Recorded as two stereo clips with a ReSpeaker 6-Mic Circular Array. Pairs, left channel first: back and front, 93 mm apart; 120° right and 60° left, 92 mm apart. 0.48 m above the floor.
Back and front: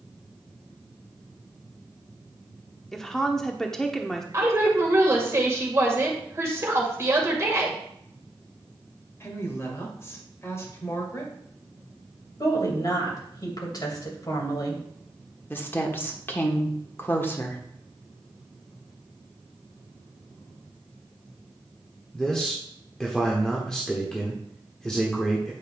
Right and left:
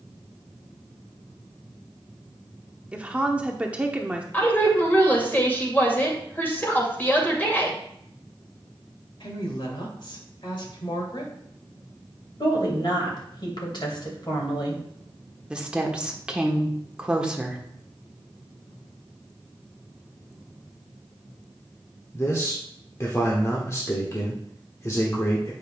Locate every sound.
2.9 s a woman speaking: 105° left, 0.8 m
4.3 s a woman speaking: 55° right, 2.0 m
9.2 s a woman speaking: 125° right, 2 m
12.4 s a woman speaking: 145° right, 2.5 m
15.5 s a woman speaking: 135° left, 1.1 m
22.1 s a man speaking: 100° right, 1.2 m